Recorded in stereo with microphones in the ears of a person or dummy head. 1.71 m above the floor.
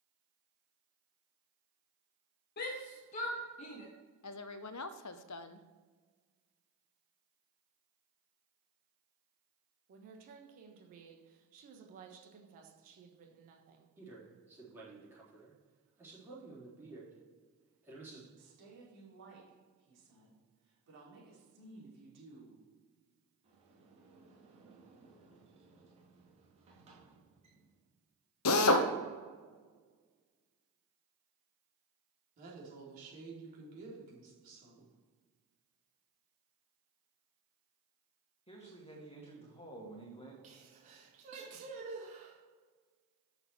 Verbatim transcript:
Mister Peanut! As everyone else has done. When her turn came to read, she was obliged to confess that she had written nothing. "Peter," said Wendy the comforter, "I shall help you in the beard." And Missus "Stay if you like," he said, "but I'll make a scene if you do." That is all the shade you can give against the sun. Scarcely had he entered the hall when he glanced.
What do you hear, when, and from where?
2.6 s a shout: 50° left (ahead or behind), 0.9 m; by 3.9 s 30° left (ahead or behind), 1.6 m
4.2 s a woman speaking: 75° left (ahead or behind), 0.7 m
9.9 s a woman speaking: 35° right (ahead or behind), 1.2 m
14.0 s a man speaking: 15° right (ahead or behind), 3.5 m
18.4 s a woman speaking: 45° right (ahead or behind), 5 m
23.4 s a sliding door: 25° right (ahead or behind), 2.0 m
28.4 s a drill: 85° left, 0.9 m
32.4 s a woman speaking: 50° right (ahead or behind), 3.5 m
38.5 s a man speaking: 30° left (ahead or behind), 2 m
40.4 s a sneeze: 40° right (ahead or behind), 1.7 m